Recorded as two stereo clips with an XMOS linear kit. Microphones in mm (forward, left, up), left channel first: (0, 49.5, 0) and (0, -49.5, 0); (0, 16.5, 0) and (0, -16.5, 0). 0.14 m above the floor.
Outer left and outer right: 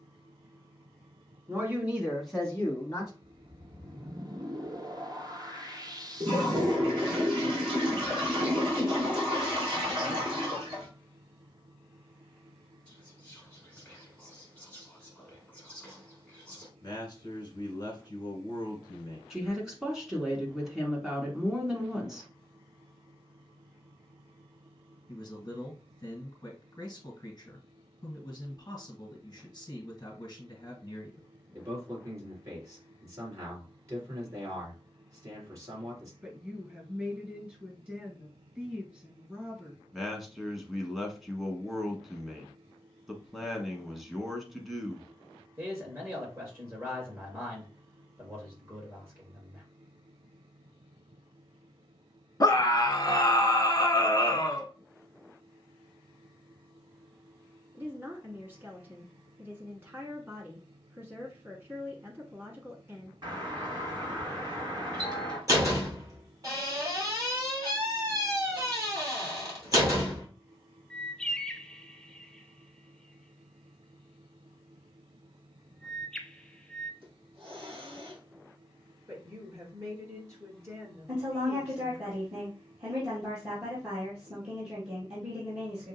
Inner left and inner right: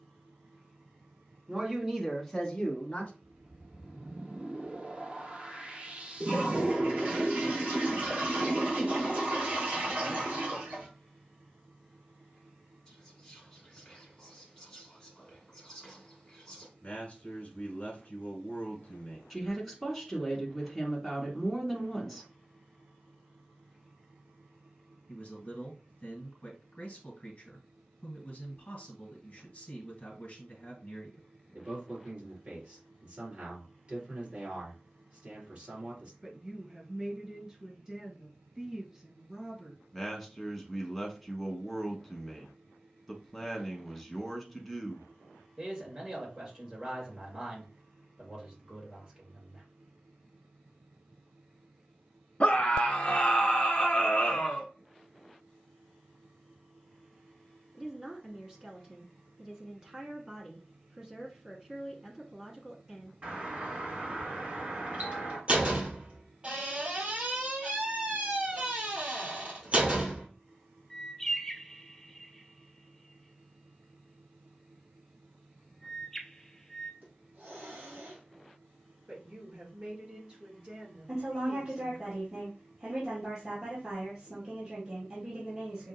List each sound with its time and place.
1.5 s a man speaking: 25° right (ahead or behind), 1.4 m; by 3.1 s 35° left (ahead or behind), 1.4 m
3.2 s a whoosh: 40° right (ahead or behind), 0.9 m
6.2 s a toilet flushing: 50° right (ahead or behind), 3 m
12.9 s whispering: 15° left (ahead or behind), 1.0 m
16.8 s a man speaking: 40° left (ahead or behind), 1.6 m
19.3 s a woman speaking: 5° right (ahead or behind), 1.4 m
25.1 s a man speaking: 40° left (ahead or behind), 1.8 m
31.6 s a man speaking: 35° right (ahead or behind), 3 m
36.2 s a woman speaking: 15° right (ahead or behind), 2.5 m
39.9 s a man speaking: centre (ahead or behind), 1.1 m
45.6 s a man speaking: 25° right (ahead or behind), 2.5 m
52.4 s a scream: 35° left (ahead or behind), 1.5 m
57.7 s a woman speaking: 20° right (ahead or behind), 1.2 m
63.2 s a doorbell: 45° right (ahead or behind), 2.5 m
65.5 s a door slam: 35° right (ahead or behind), 2 m
70.9 s a bird: 10° left (ahead or behind), 0.5 m
77.0 s a hiss: 60° right (ahead or behind), 3 m
79.1 s a woman speaking: 30° right (ahead or behind), 2.5 m
81.1 s a woman speaking: 30° right (ahead or behind), 3 m